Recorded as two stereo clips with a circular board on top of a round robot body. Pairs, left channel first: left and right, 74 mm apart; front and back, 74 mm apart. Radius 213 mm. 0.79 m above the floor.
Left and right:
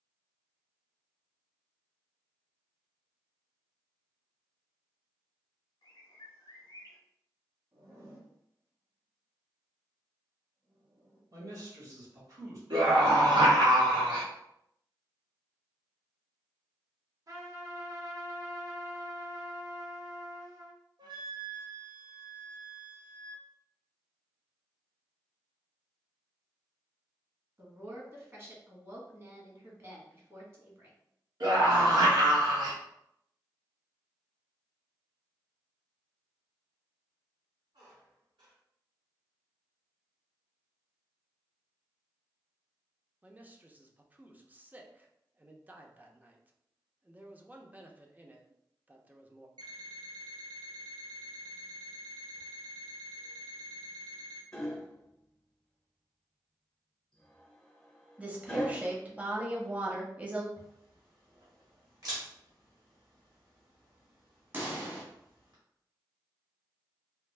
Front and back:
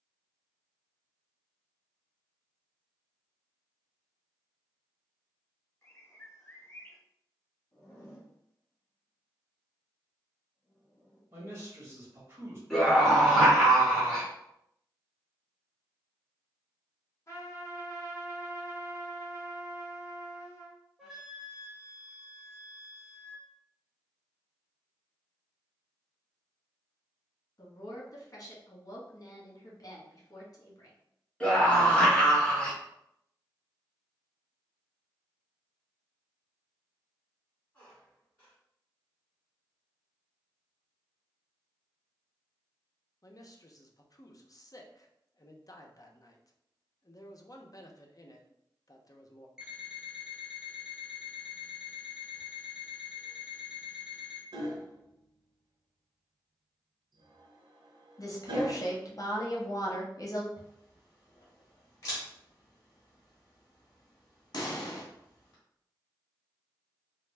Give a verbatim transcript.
My mistress's papoose. Ah! The roar of the freshet awoke Nan in her bed before daybreak. Ah! My mistress's papoose was sick, and it died that night. And there was one benefit in it, that there was more... This pear-shaped body of water is a...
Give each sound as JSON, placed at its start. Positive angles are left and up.
{"t": 5.8, "sound": "a bird", "azimuth_deg": 65, "distance_m": 0.7}
{"t": 7.7, "sound": "a zipper", "azimuth_deg": -45, "distance_m": 1.6}
{"t": 11.3, "sound": "a man speaking", "azimuth_deg": -120, "distance_m": 1.6}
{"t": 12.7, "sound": "a scream", "azimuth_deg": -85, "distance_m": 1.8}
{"t": 17.3, "sound": "a trumpet", "azimuth_deg": -50, "distance_m": 1.1}
{"t": 21.0, "sound": "a flute", "azimuth_deg": -95, "distance_m": 0.7}
{"t": 27.6, "sound": "a woman speaking", "azimuth_deg": -40, "distance_m": 1.5}
{"t": 31.4, "sound": "a scream", "azimuth_deg": -75, "distance_m": 1.7}
{"t": 37.7, "sound": "a squeak", "azimuth_deg": -65, "distance_m": 1.0}
{"t": 43.2, "sound": "a man speaking", "azimuth_deg": -25, "distance_m": 0.8}
{"t": 49.6, "sound": "an alarm clock", "azimuth_deg": -95, "distance_m": 1.0}
{"t": 54.5, "sound": "hammering", "azimuth_deg": 170, "distance_m": 0.6}
{"t": 58.2, "sound": "a woman speaking", "azimuth_deg": -20, "distance_m": 1.1}
{"t": 60.6, "sound": "a camera shutter", "azimuth_deg": -50, "distance_m": 1.4}
{"t": 64.5, "sound": "a pop", "azimuth_deg": -30, "distance_m": 1.2}